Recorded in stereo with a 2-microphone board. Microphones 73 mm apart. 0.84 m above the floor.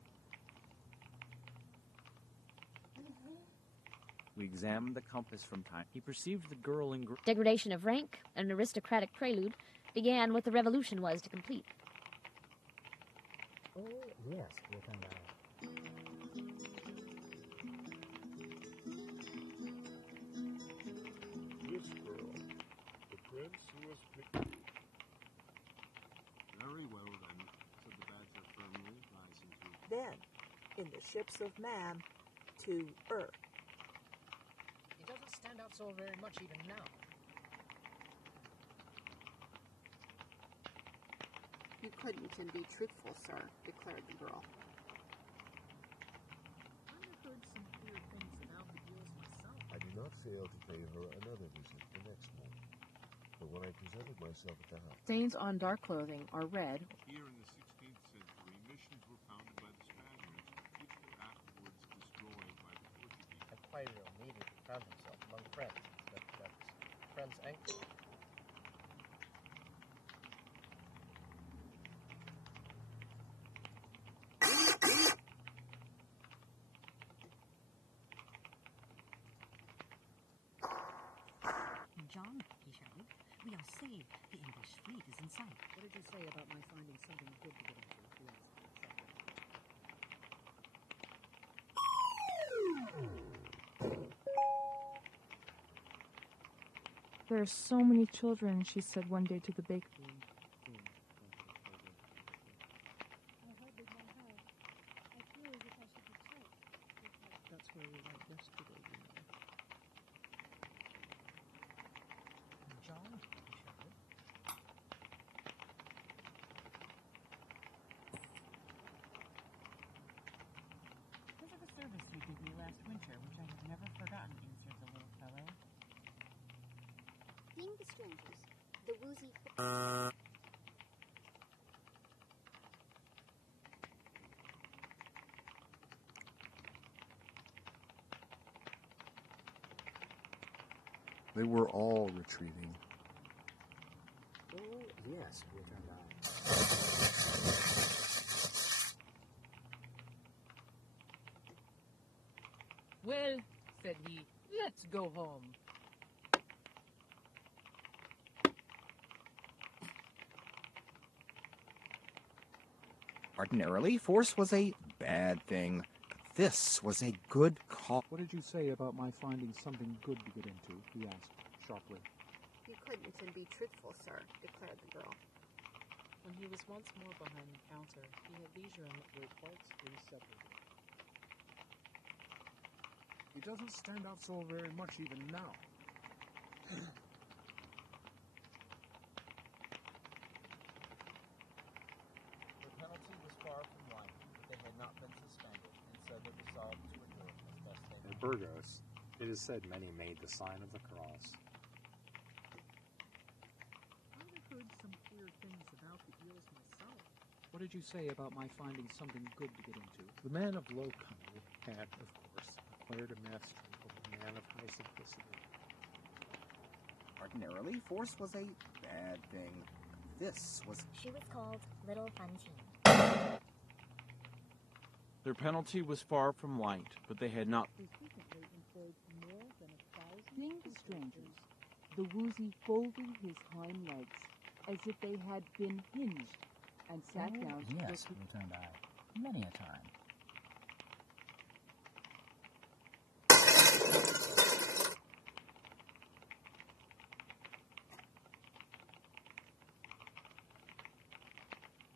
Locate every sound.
3.0 s a child speaking: 45° right (ahead or behind)
4.4 s a man speaking: 40° left (ahead or behind)
5.9 s a man speaking: 25° right (ahead or behind)
7.3 s a woman speaking: 5° left (ahead or behind)
13.8 s a man speaking: 50° left (ahead or behind)
15.6 s a guitar: 75° right (ahead or behind)
21.6 s a man speaking: 25° left (ahead or behind)
24.3 s a thud: 20° right (ahead or behind)
26.5 s a man speaking: 70° left (ahead or behind)
29.9 s a woman speaking: 40° left (ahead or behind)
35.0 s a man speaking: 10° right (ahead or behind)
41.8 s a woman speaking: 55° left (ahead or behind)
46.9 s a woman speaking: 70° right (ahead or behind)
49.7 s a man speaking: 55° left (ahead or behind)
55.1 s a woman speaking: 40° left (ahead or behind)
57.1 s a man speaking: 10° left (ahead or behind)
63.5 s a man speaking: 5° left (ahead or behind)
67.7 s a cowbell: 10° left (ahead or behind)
74.4 s a drill: 40° right (ahead or behind)
80.6 s footsteps: 30° left (ahead or behind); by 81.9 s 40° left (ahead or behind)
82.0 s a man speaking: 5° left (ahead or behind)
85.8 s a woman speaking: 35° right (ahead or behind)
91.8 s crushing: 45° right (ahead or behind)
94.3 s a ringtone: 30° right (ahead or behind)
97.3 s a woman speaking: 25° right (ahead or behind)
100.0 s a man speaking: 60° right (ahead or behind)
103.4 s a woman speaking: 90° right
107.5 s a woman speaking: 75° right (ahead or behind)
112.7 s a man speaking: 10° left (ahead or behind)
114.5 s a pop: 15° right (ahead or behind)
118.1 s a dropped coin: 65° right (ahead or behind)
121.4 s a woman speaking: 25° left (ahead or behind)
127.6 s a woman speaking: 75° right (ahead or behind)
129.6 s a buzzer: 30° right (ahead or behind)
136.2 s a finger snap: 55° right (ahead or behind)
141.3 s a man speaking: 45° left (ahead or behind)
144.5 s a man speaking: 55° left (ahead or behind)
146.2 s crumpling: 60° right (ahead or behind)
153.0 s a woman speaking: 20° left (ahead or behind)
156.3 s a clap: 30° left (ahead or behind)
159.8 s a snare drum: 20° left (ahead or behind)
163.4 s a man speaking: 10° left (ahead or behind)
168.1 s a woman speaking: 45° right (ahead or behind)
172.7 s a woman speaking: 40° right (ahead or behind)
176.2 s a woman speaking: 5° right (ahead or behind)
179.1 s a man speaking: 50° right (ahead or behind)
183.3 s a man speaking: 45° right (ahead or behind)
186.6 s a gasp: 55° right (ahead or behind)
192.6 s a woman speaking: 85° left
198.0 s a man speaking: 45° right (ahead or behind)
204.2 s a woman speaking: 60° right (ahead or behind)
207.5 s a woman speaking: 10° left (ahead or behind)
210.2 s a man speaking: 30° right (ahead or behind)
217.2 s a man speaking: 50° left (ahead or behind)
220.9 s a woman speaking: 10° left (ahead or behind)
222.8 s a door slam: 5° right (ahead or behind)
225.2 s a woman speaking: 5° left (ahead or behind)
227.8 s a woman speaking: 75° right (ahead or behind)
230.4 s a woman speaking: 50° right (ahead or behind)
237.2 s a man speaking: 60° right (ahead or behind)
243.3 s breaking glass: 45° right (ahead or behind)
247.9 s a drawer: 35° left (ahead or behind)